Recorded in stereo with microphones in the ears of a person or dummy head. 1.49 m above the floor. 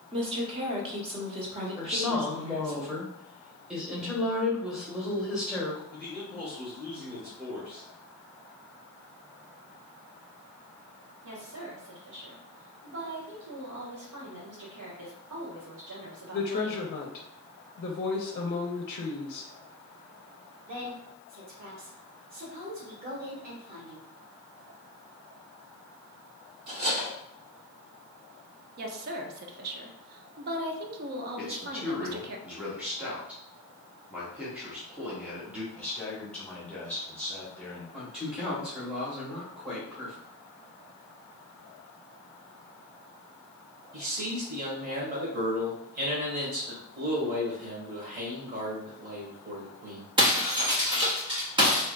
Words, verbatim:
Mister Kara keeps some of his private Her song, moreover, is interlarded with little hysterical. The impulse was losing its force. Yes, sir, said Fisher. But I think you will always find that Mister Kara is always most generous about the treasure hunt. The voice among the trees. Then, said Scraps, suppose we go in and find him. Yes, sir, said Fisher. But I think you will always find that Mister Kara is rather stout. My pincher's pulling at it. Duke staggered to my desk and sat there and... On two counts, her laws are not quite perfect. He seized the young man by the girdle, and in an instant flew away with him to a hanging garden that lay before the queen.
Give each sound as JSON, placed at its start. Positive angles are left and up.
{"t": 0.1, "sound": "a woman speaking", "side_deg": -35, "distance_m": 1.0}
{"t": 1.8, "sound": "a woman speaking", "side_deg": 0, "distance_m": 1.6}
{"t": 5.9, "sound": "a man speaking", "side_deg": -5, "distance_m": 1.3}
{"t": 11.2, "sound": "a woman speaking", "side_deg": -75, "distance_m": 1.2}
{"t": 16.3, "sound": "a woman speaking", "side_deg": 50, "distance_m": 0.5}
{"t": 20.7, "sound": "a woman speaking", "side_deg": -40, "distance_m": 1.3}
{"t": 26.7, "sound": "cutlery clinking", "side_deg": -50, "distance_m": 1.3}
{"t": 28.8, "sound": "a woman speaking", "side_deg": -50, "distance_m": 0.5}
{"t": 31.4, "sound": "a man speaking", "side_deg": -5, "distance_m": 0.9}
{"t": 35.7, "sound": "a man speaking", "side_deg": 15, "distance_m": 1.5}
{"t": 37.9, "sound": "a man speaking", "side_deg": -5, "distance_m": 1.3}
{"t": 43.9, "sound": "a man speaking", "side_deg": -35, "distance_m": 1.3}
{"t": 50.2, "sound": "breaking glass", "side_deg": -20, "distance_m": 1.3}